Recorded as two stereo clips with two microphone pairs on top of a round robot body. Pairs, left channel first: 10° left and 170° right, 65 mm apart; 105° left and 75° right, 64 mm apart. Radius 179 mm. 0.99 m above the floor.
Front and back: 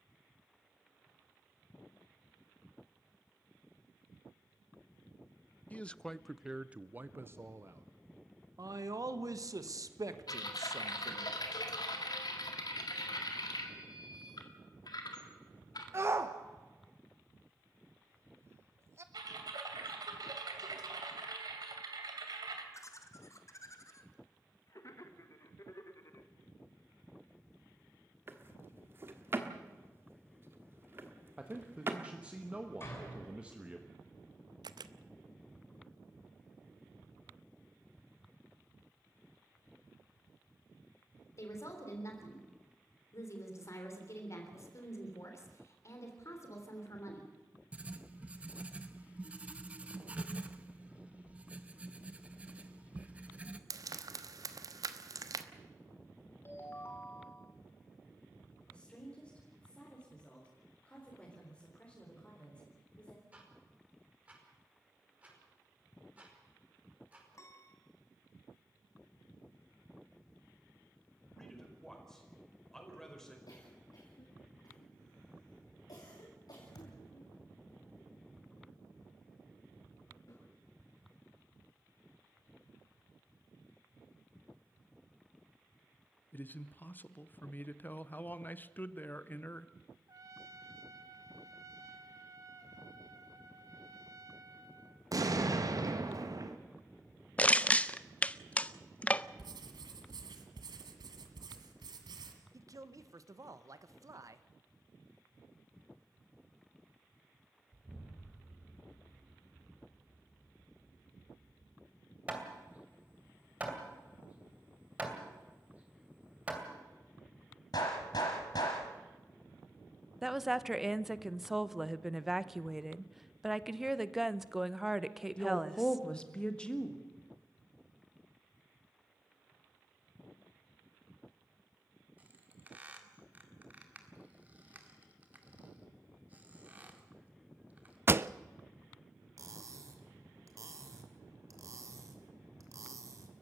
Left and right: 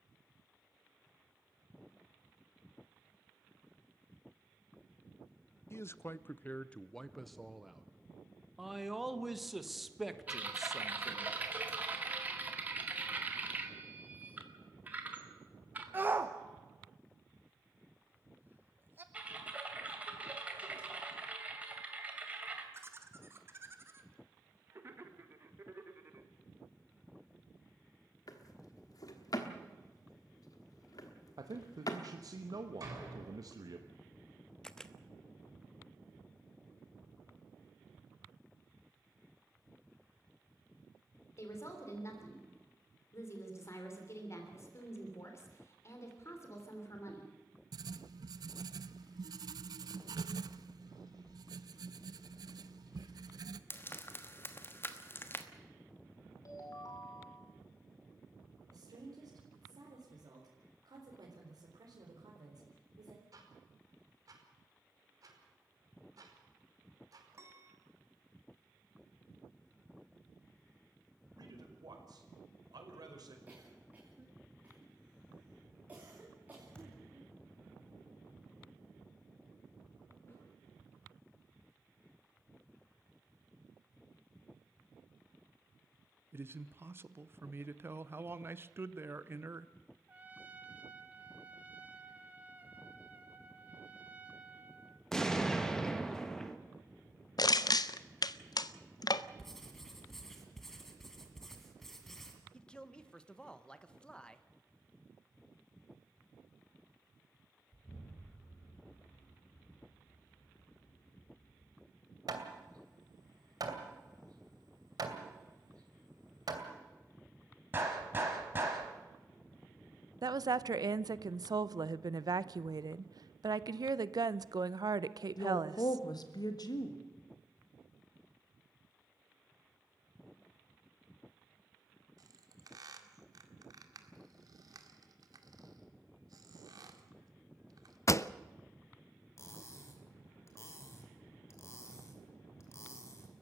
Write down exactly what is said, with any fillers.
He is quite prepared to wipe us all out. I always suspected something. Ah! I think that you should see no one until the mystery of They resulted in nothing. Lizzie was desirous of getting back the spoons and forks, and if possible, some of her money. Strangest, saddest result, consequent of the suppression of the convent, is that read it at once. I would rather say it is impossible for me to tell how long I stood there inert. He'd kill me first of all, like a fly. That was after Anzac and Solvla had been evacuated, but I could hear the guns going hard at Cape Helles. Your Hope must be a Jew.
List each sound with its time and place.
5.7 s a man speaking: 80° left, 0.9 m; by 7.9 s 150° right, 1.2 m
8.6 s a man speaking: 160° right, 1.7 m
10.3 s typing on a keyboard: 10° right, 2.0 m
15.9 s a shout: 130° right, 1.1 m
19.1 s typing on a keyboard: 150° right, 2.5 m
22.7 s laughter: 30° right, 1.9 m
28.3 s a drawer: 135° left, 1.3 m
31.4 s a man speaking: 100° right, 1.3 m
32.8 s a door slam: 40° right, 7 m
34.6 s a camera shutter: 175° right, 0.7 m
41.4 s a woman speaking: 55° left, 3.5 m
47.7 s writing: 100° right, 0.6 m
53.7 s frying: 160° left, 1.2 m
56.5 s a ringtone: 65° left, 2.5 m
58.7 s a woman speaking: 65° right, 4.5 m
63.3 s ticking: 100° right, 5 m
67.3 s a piano: 30° right, 2 m
71.3 s a man speaking: 75° right, 5.5 m
73.5 s a cough: 15° right, 3 m
76.8 s a thud: 30° left, 2.5 m
80.3 s a snare drum: 50° left, 8.5 m
86.3 s a man speaking: 50° right, 1.1 m
90.1 s a trumpet: 140° right, 1.7 m
95.1 s an explosion: 170° right, 2.0 m
97.4 s crushing: 80° left, 0.5 m
99.4 s writing: 175° right, 1.9 m
102.5 s a man speaking: 175° right, 1.5 m
107.7 s an explosion: 130° left, 6.5 m
112.3 s hammering: 100° right, 2.5 m
117.7 s a gunshot: 5° right, 1.0 m
120.2 s a woman speaking: 85° right, 0.7 m
125.4 s a woman speaking: 90° left, 1.9 m
132.2 s a squeak: 105° right, 2 m
138.1 s a pop: 150° left, 0.7 m
139.4 s cutlery clinking: 150° left, 2.5 m